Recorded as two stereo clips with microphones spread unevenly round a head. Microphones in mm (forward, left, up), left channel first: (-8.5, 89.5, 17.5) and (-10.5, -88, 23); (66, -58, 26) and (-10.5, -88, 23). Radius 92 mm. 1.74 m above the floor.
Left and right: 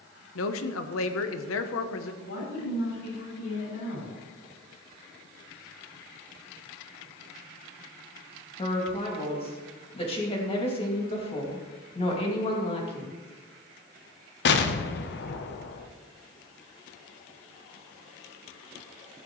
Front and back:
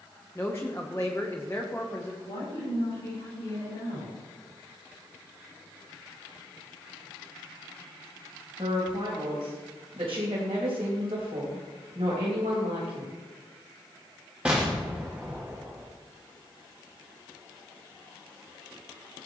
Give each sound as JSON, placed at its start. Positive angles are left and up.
{"t": 0.3, "sound": "a man speaking", "azimuth_deg": 100, "distance_m": 1.0}
{"t": 2.2, "sound": "a woman speaking", "azimuth_deg": 70, "distance_m": 6.0}
{"t": 8.6, "sound": "a woman speaking", "azimuth_deg": 150, "distance_m": 2.5}
{"t": 14.4, "sound": "an explosion", "azimuth_deg": 120, "distance_m": 0.8}